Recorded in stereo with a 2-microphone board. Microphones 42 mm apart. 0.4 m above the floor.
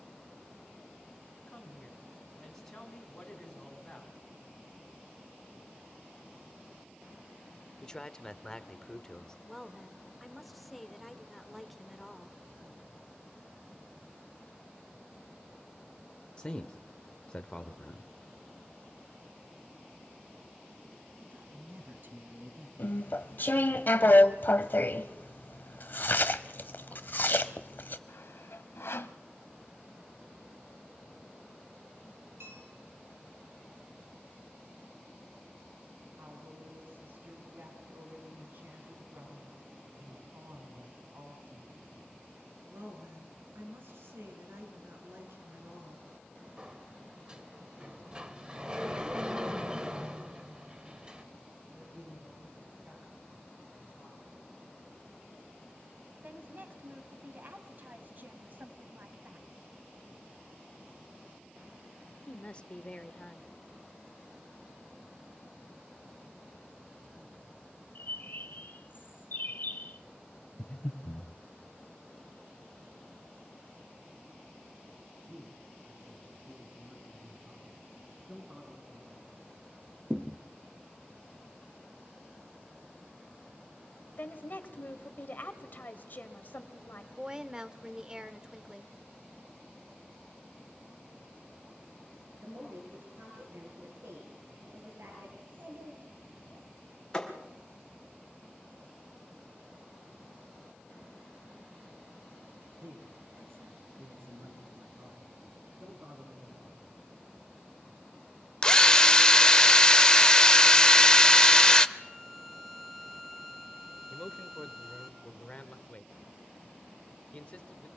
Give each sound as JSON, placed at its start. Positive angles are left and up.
{"t": 1.5, "sound": "a woman speaking", "side_deg": 10, "distance_m": 3.5}
{"t": 7.8, "sound": "a man speaking", "side_deg": 15, "distance_m": 1.0}
{"t": 9.4, "sound": "a woman speaking", "side_deg": 0, "distance_m": 1.2}
{"t": 16.4, "sound": "a man speaking", "side_deg": 20, "distance_m": 1.0}
{"t": 21.2, "sound": "a woman speaking", "side_deg": -55, "distance_m": 3.5}
{"t": 22.8, "sound": "chewing", "side_deg": 50, "distance_m": 0.9}
{"t": 28.1, "sound": "sawing", "side_deg": 75, "distance_m": 1.0}
{"t": 32.4, "sound": "a bell", "side_deg": -75, "distance_m": 4.0}
{"t": 36.2, "sound": "a woman speaking", "side_deg": -60, "distance_m": 4.5}
{"t": 42.7, "sound": "a woman speaking", "side_deg": -65, "distance_m": 6.0}
{"t": 46.6, "sound": "a sliding door", "side_deg": -20, "distance_m": 1.3}
{"t": 51.7, "sound": "a man speaking", "side_deg": -40, "distance_m": 9.5}
{"t": 56.2, "sound": "a woman speaking", "side_deg": -50, "distance_m": 2.5}
{"t": 62.3, "sound": "a woman speaking", "side_deg": 25, "distance_m": 1.0}
{"t": 68.0, "sound": "a bird", "side_deg": 55, "distance_m": 1.0}
{"t": 70.6, "sound": "breathing", "side_deg": 15, "distance_m": 1.8}
{"t": 75.3, "sound": "a man speaking", "side_deg": -20, "distance_m": 4.5}
{"t": 80.1, "sound": "a thud", "side_deg": -50, "distance_m": 1.6}
{"t": 84.2, "sound": "a woman speaking", "side_deg": 45, "distance_m": 1.8}
{"t": 87.2, "sound": "a woman speaking", "side_deg": -20, "distance_m": 0.9}
{"t": 92.4, "sound": "a woman speaking", "side_deg": -80, "distance_m": 6.5}
{"t": 95.4, "sound": "a child speaking", "side_deg": -50, "distance_m": 7.0}
{"t": 97.1, "sound": "a thud", "side_deg": 20, "distance_m": 4.0}
{"t": 102.8, "sound": "a man speaking", "side_deg": -75, "distance_m": 5.0}
{"t": 108.6, "sound": "a drill", "side_deg": 20, "distance_m": 0.7}
{"t": 112.0, "sound": "a violin", "side_deg": 0, "distance_m": 2.5}
{"t": 114.1, "sound": "a man speaking", "side_deg": 30, "distance_m": 1.3}